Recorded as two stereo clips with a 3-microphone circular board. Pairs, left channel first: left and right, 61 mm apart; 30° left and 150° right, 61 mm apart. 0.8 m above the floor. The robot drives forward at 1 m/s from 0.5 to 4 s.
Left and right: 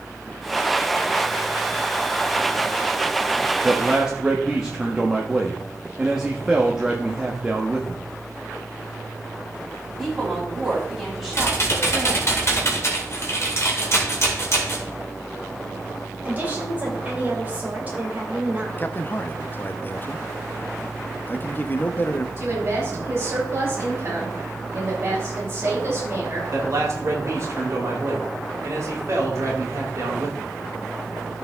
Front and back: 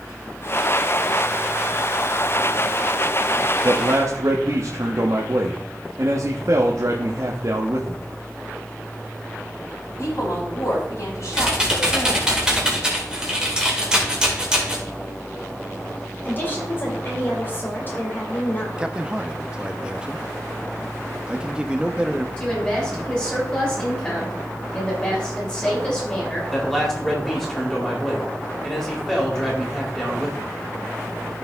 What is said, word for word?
That last red beast turned on my blade, and as he fell, dragged me half down with him. People on the wharf began to shout for the criminal. Additions of any other sort in having none. Captain Harding replied later. I can give you no better... To invest his surplus income in the best and safest manner. That last red beast turned on my blade, and as he fell, dragged me half down with him.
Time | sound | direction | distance
3.6 | a man speaking | 160° right | 0.7 m
10.0 | a woman speaking | 10° right | 5 m
11.3 | typing on a keyboard | 130° left | 2 m
16.2 | a woman speaking | 30° right | 2.5 m
18.8 | a man speaking | 140° left | 0.7 m
22.4 | a woman speaking | 40° right | 5.5 m
26.5 | a man speaking | 55° right | 3.5 m